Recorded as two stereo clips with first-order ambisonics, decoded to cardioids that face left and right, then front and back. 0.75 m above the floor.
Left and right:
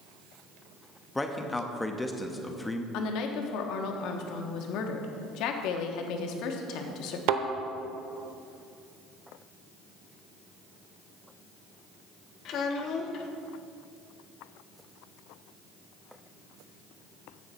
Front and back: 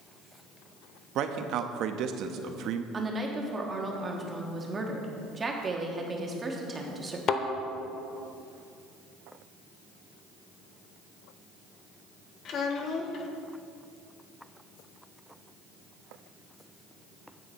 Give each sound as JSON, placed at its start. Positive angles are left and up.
{"t": 1.1, "sound": "a man speaking", "azimuth_deg": 170, "distance_m": 0.7}
{"t": 2.9, "sound": "a woman speaking", "azimuth_deg": 110, "distance_m": 1.2}
{"t": 7.3, "sound": "a thud", "azimuth_deg": -60, "distance_m": 0.9}
{"t": 12.4, "sound": "a child speaking", "azimuth_deg": 50, "distance_m": 1.1}